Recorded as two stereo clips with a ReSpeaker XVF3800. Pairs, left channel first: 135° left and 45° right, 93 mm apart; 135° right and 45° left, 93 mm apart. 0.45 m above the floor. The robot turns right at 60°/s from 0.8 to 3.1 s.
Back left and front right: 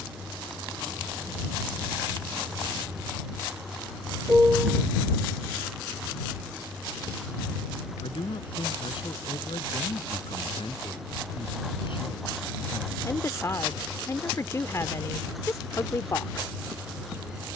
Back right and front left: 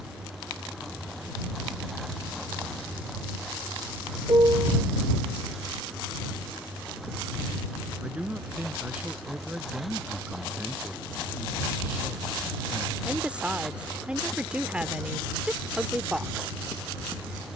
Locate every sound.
4.3 s a piano: 30° left
8.0 s a man speaking: 120° left
13.1 s a woman speaking: 115° left